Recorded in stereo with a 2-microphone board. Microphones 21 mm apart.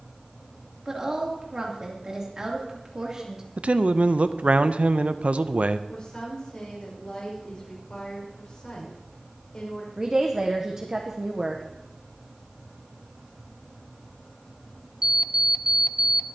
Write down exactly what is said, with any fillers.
But all profit that is out of proportion to... The Tin Woodman looked round him in a puzzled way. For some say that light is required for sight. In order... Three days later, he took up his new work.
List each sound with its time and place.
0.8 s a woman speaking: 30° right (ahead or behind), 3 m
3.6 s a man speaking: 70° right (ahead or behind), 0.6 m
5.9 s a woman speaking: 45° left (ahead or behind), 5.5 m
10.0 s a woman speaking: 25° right (ahead or behind), 0.8 m
15.0 s an alarm clock: 30° right (ahead or behind), 0.5 m